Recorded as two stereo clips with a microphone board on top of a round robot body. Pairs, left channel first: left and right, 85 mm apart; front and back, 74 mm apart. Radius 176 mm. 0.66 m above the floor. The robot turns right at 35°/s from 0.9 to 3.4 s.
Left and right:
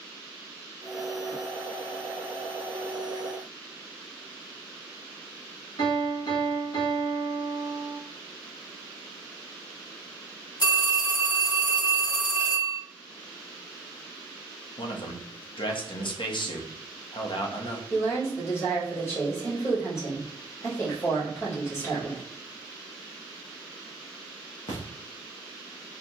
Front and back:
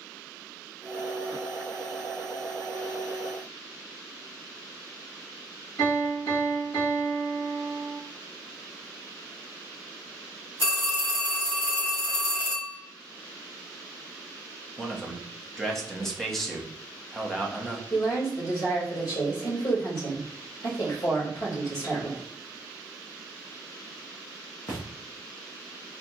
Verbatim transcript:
One of them, dressed in a spacesuit, held out another. He learns the desire for the chase in food hunting. I think four are plenty to start with.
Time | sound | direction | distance
5.8 | a piano | 60° left | 3 m
10.6 | a phone ringing | 45° left | 2.5 m
14.8 | a man speaking | 85° left | 1.3 m
17.9 | a woman speaking | 30° left | 3 m
24.7 | footsteps | 55° left | 1.6 m